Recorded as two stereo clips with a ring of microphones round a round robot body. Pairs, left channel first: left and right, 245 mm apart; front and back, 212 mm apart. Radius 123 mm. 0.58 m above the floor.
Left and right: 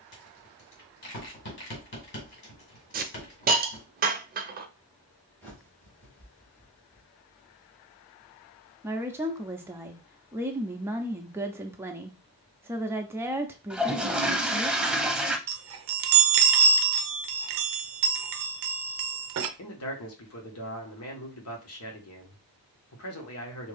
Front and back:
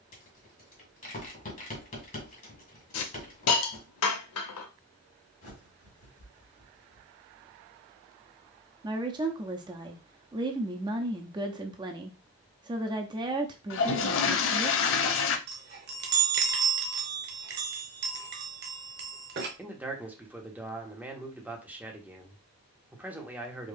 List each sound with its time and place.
0.1 s a rattle: 45° left, 2 m
2.9 s a hiss: 35° right, 0.6 m
5.4 s a bird: 5° left, 2.5 m
8.8 s a woman speaking: 155° right, 0.6 m
13.7 s a toilet flushing: 5° right, 0.5 m
15.5 s a chime: 130° right, 0.5 m
19.6 s a man speaking: 100° left, 1.3 m